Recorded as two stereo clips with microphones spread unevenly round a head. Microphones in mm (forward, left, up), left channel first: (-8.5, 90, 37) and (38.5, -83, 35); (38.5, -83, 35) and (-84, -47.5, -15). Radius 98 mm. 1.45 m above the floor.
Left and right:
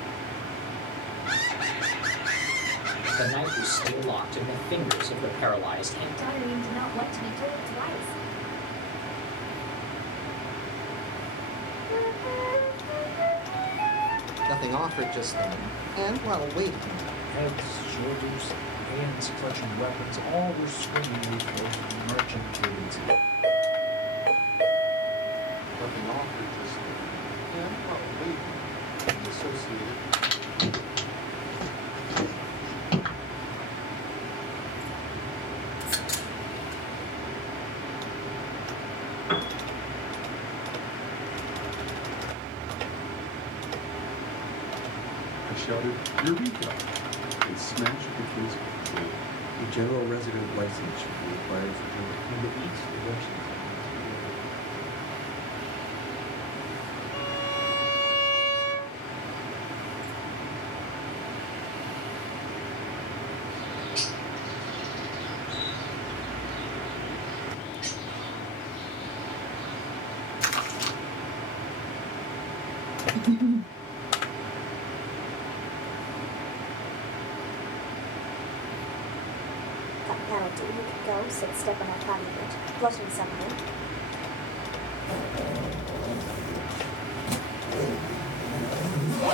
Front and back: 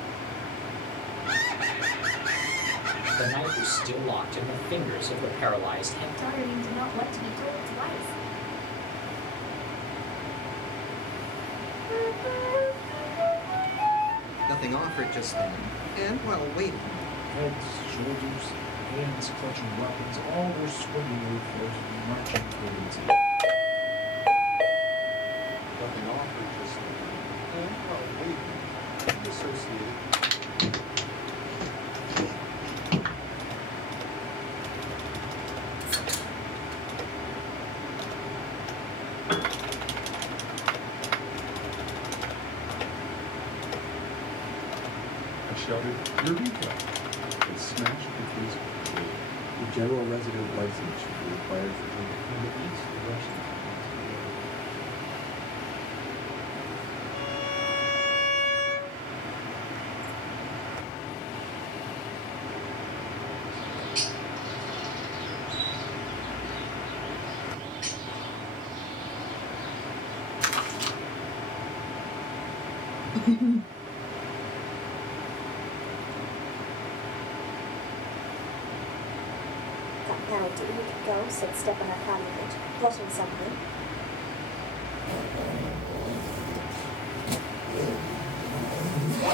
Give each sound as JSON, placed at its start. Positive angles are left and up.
{"t": 1.2, "sound": "laughter", "azimuth_deg": 155, "distance_m": 3.0}
{"t": 3.2, "sound": "a man speaking", "azimuth_deg": 160, "distance_m": 2.0}
{"t": 6.2, "sound": "a woman speaking", "azimuth_deg": 175, "distance_m": 2.5}
{"t": 11.9, "sound": "a flute", "azimuth_deg": 150, "distance_m": 4.0}
{"t": 14.5, "sound": "a man speaking", "azimuth_deg": -10, "distance_m": 0.6}
{"t": 17.3, "sound": "a man speaking", "azimuth_deg": 130, "distance_m": 1.1}
{"t": 23.1, "sound": "a chime", "azimuth_deg": -100, "distance_m": 1.0}
{"t": 25.8, "sound": "a man speaking", "azimuth_deg": 155, "distance_m": 3.5}
{"t": 30.1, "sound": "a crack", "azimuth_deg": 165, "distance_m": 1.8}
{"t": 35.8, "sound": "a crack", "azimuth_deg": 150, "distance_m": 4.0}
{"t": 39.3, "sound": "a piano", "azimuth_deg": -175, "distance_m": 1.5}
{"t": 45.5, "sound": "a man speaking", "azimuth_deg": 145, "distance_m": 3.0}
{"t": 49.6, "sound": "a man speaking", "azimuth_deg": 80, "distance_m": 0.9}
{"t": 52.3, "sound": "a man speaking", "azimuth_deg": 150, "distance_m": 3.5}
{"t": 57.1, "sound": "a violin", "azimuth_deg": 150, "distance_m": 1.7}
{"t": 63.5, "sound": "a bird", "azimuth_deg": -170, "distance_m": 1.2}
{"t": 70.4, "sound": "crumpling", "azimuth_deg": 125, "distance_m": 1.0}
{"t": 73.2, "sound": "a giggle", "azimuth_deg": -105, "distance_m": 0.8}
{"t": 80.0, "sound": "a woman speaking", "azimuth_deg": 160, "distance_m": 4.0}
{"t": 85.1, "sound": "a zipper", "azimuth_deg": 155, "distance_m": 2.0}